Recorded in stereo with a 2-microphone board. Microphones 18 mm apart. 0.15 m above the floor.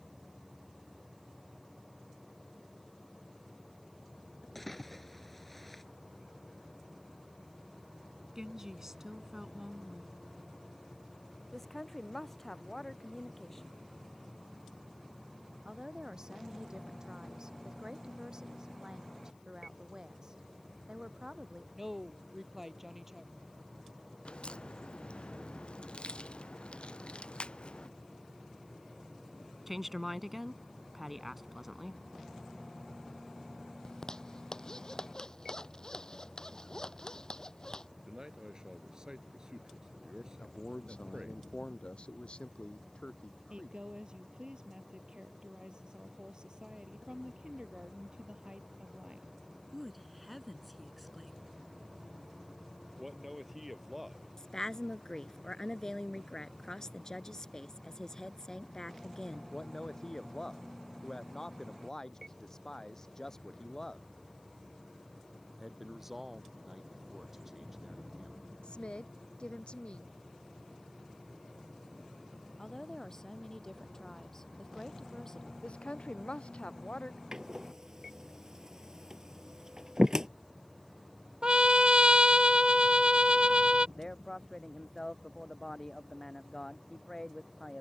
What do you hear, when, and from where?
4.5 s a splash: 5° left (ahead or behind)
8.3 s a woman speaking: 25° right (ahead or behind)
11.5 s a woman speaking: 20° left (ahead or behind)
15.7 s a woman speaking: 35° right (ahead or behind)
21.8 s a woman speaking: 20° right (ahead or behind)
24.2 s a crack: 75° left (ahead or behind)
29.7 s a woman speaking: 10° right (ahead or behind)
33.9 s a zipper: 45° left (ahead or behind)
38.1 s a man speaking: 35° right (ahead or behind)
40.4 s a man speaking: 70° left (ahead or behind)
43.5 s a woman speaking: 45° right (ahead or behind)
49.7 s a woman speaking: centre (ahead or behind)
53.0 s a man speaking: 5° right (ahead or behind)
54.4 s a woman speaking: 35° left (ahead or behind)
59.5 s a man speaking: 25° left (ahead or behind)
65.6 s a man speaking: 20° right (ahead or behind)
68.6 s a woman speaking: 70° left (ahead or behind)
72.6 s a woman speaking: 30° left (ahead or behind)
75.6 s a woman speaking: 70° left (ahead or behind)
77.3 s a door slam: 30° right (ahead or behind)
81.4 s a trumpet: 55° right (ahead or behind)
84.0 s a man speaking: 30° left (ahead or behind)